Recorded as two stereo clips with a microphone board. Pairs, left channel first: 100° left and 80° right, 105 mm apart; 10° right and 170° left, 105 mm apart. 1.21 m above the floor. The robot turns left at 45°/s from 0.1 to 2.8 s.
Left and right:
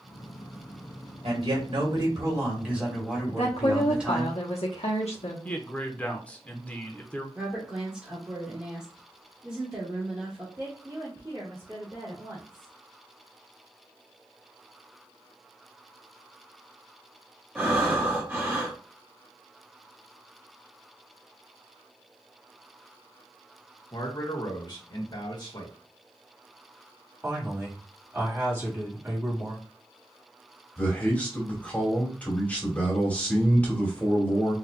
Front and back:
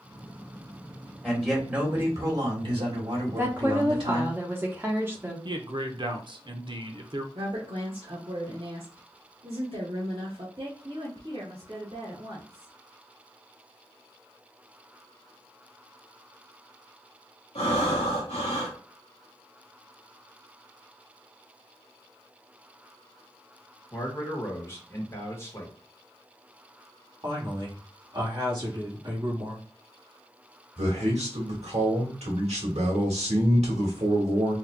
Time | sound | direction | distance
1.2 | a man speaking | 90° right | 2 m
3.3 | a woman speaking | 105° left | 1.0 m
5.5 | a man speaking | 170° left | 0.7 m
7.3 | a woman speaking | 160° right | 1.3 m
10.6 | a woman speaking | 145° right | 2 m
17.6 | breathing | 10° right | 1.5 m
23.9 | a man speaking | 50° left | 1.3 m
27.2 | a woman speaking | 145° right | 2.5 m
30.8 | a man speaking | 175° left | 1.6 m